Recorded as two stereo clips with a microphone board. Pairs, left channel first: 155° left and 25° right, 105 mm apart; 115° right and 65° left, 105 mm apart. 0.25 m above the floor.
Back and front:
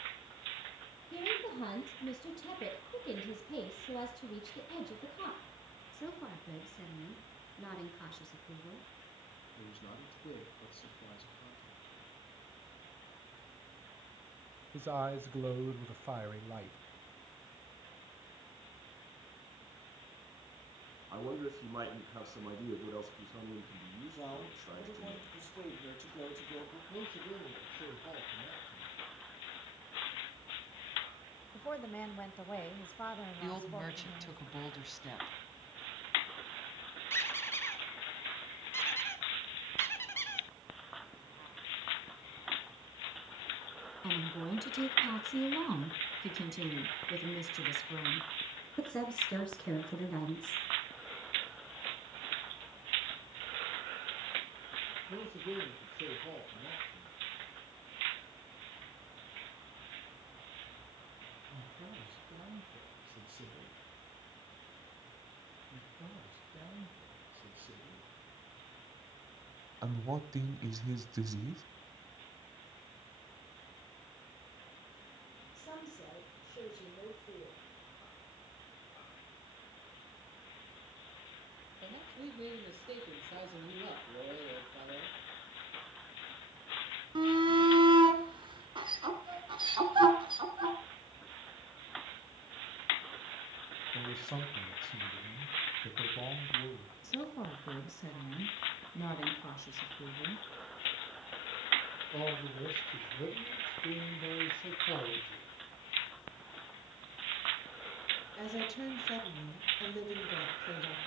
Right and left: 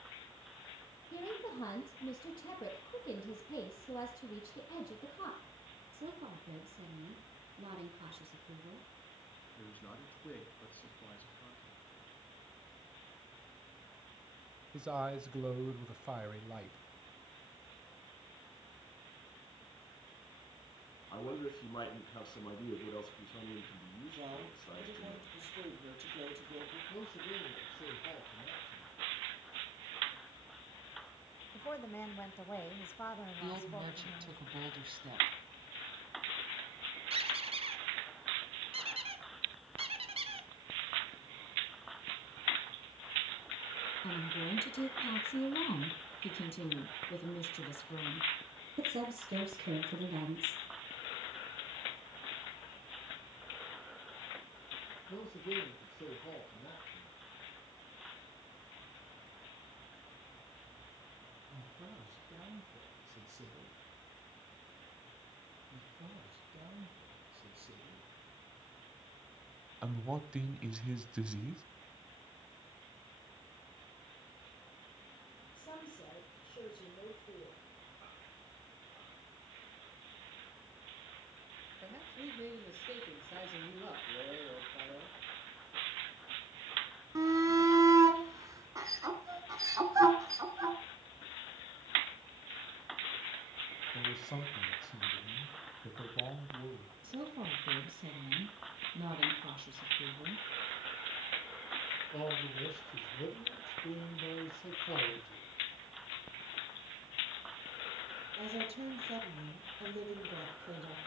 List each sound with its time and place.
1.1 s a woman speaking: 150° right, 5 m
5.9 s a woman speaking: 75° left, 4.5 m
9.6 s a man speaking: 175° left, 3 m
14.7 s a man speaking: straight ahead, 1.0 m
21.1 s a man speaking: 75° right, 3.5 m
24.2 s a man speaking: 75° left, 6 m
26.9 s a man speaking: 130° right, 4.5 m
31.5 s a woman speaking: 145° right, 1.0 m
33.4 s a woman speaking: 65° left, 1.6 m
37.1 s a squeak: 90° left, 1.2 m
44.0 s a woman speaking: 110° right, 2.5 m
48.8 s a woman speaking: 80° left, 4 m
55.1 s a man speaking: 90° right, 4 m
61.5 s a man speaking: 5° left, 4 m
65.7 s a man speaking: 50° left, 4.5 m
69.8 s a man speaking: 5° right, 1.2 m
75.5 s a woman speaking: 150° right, 6.5 m
81.8 s a man speaking: straight ahead, 5 m
87.2 s a shout: 10° left, 3 m
93.9 s a man speaking: 125° right, 1.8 m
97.0 s a woman speaking: 95° left, 3.5 m
102.1 s a man speaking: 130° right, 7 m
108.4 s a woman speaking: 65° left, 5.5 m